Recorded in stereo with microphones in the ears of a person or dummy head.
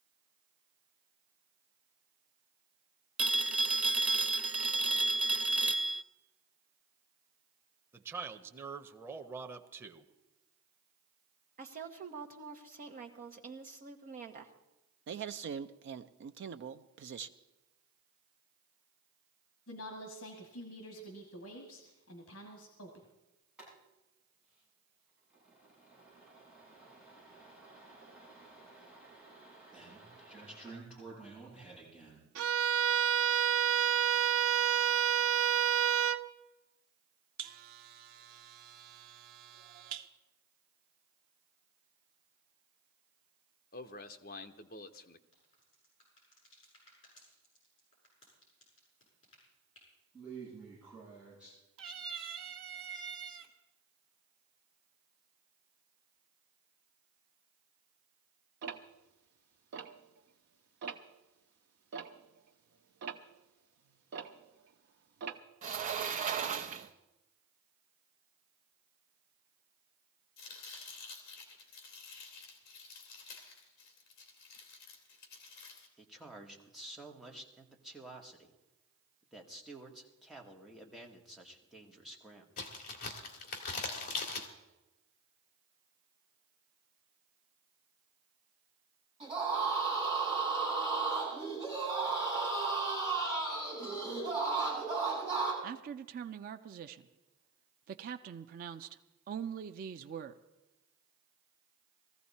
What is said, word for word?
The child's nerves were all wrought up, too. I sailed from Baltimore for Saint Michael's in the sloop Amanda. They had assumed an untenable position. The Nautilus sank a few meters beneath the waves, and the panels opened. Then, gesturing toward my own head again, over us whined the bullets from the... Leave me, Craggs. They charged with so much impetuosity that Stuart's cavalry abandoned such dangerous ground. After determining our position, the captain pronounced only these words.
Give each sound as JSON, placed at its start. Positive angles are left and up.
{"t": 3.2, "sound": "a phone ringing", "side_deg": -5, "distance_m": 0.6}
{"t": 7.9, "sound": "a man speaking", "side_deg": -10, "distance_m": 0.6}
{"t": 11.6, "sound": "a woman speaking", "side_deg": -45, "distance_m": 1.1}
{"t": 15.1, "sound": "a man speaking", "side_deg": -60, "distance_m": 0.6}
{"t": 19.7, "sound": "a woman speaking", "side_deg": 70, "distance_m": 2.0}
{"t": 23.6, "sound": "boiling", "side_deg": -5, "distance_m": 8.0}
{"t": 29.7, "sound": "a man speaking", "side_deg": -5, "distance_m": 10.0}
{"t": 32.4, "sound": "a violin", "side_deg": -75, "distance_m": 0.7}
{"t": 37.4, "sound": "a buzzer", "side_deg": -45, "distance_m": 1.0}
{"t": 43.7, "sound": "a man speaking", "side_deg": 45, "distance_m": 0.8}
{"t": 45.3, "sound": "a crack", "side_deg": 35, "distance_m": 7.0}
{"t": 50.1, "sound": "a man speaking", "side_deg": -5, "distance_m": 9.0}
{"t": 51.8, "sound": "a cat meowing", "side_deg": -60, "distance_m": 1.3}
{"t": 58.6, "sound": "ticking", "side_deg": -50, "distance_m": 0.8}
{"t": 65.6, "sound": "a sliding door", "side_deg": -40, "distance_m": 0.7}
{"t": 70.4, "sound": "chopping", "side_deg": 55, "distance_m": 2.5}
{"t": 76.0, "sound": "a man speaking", "side_deg": 0, "distance_m": 1.8}
{"t": 82.6, "sound": "a crack", "side_deg": 45, "distance_m": 1.7}
{"t": 89.2, "sound": "a scream", "side_deg": -30, "distance_m": 9.5}
{"t": 95.6, "sound": "a man speaking", "side_deg": -40, "distance_m": 0.5}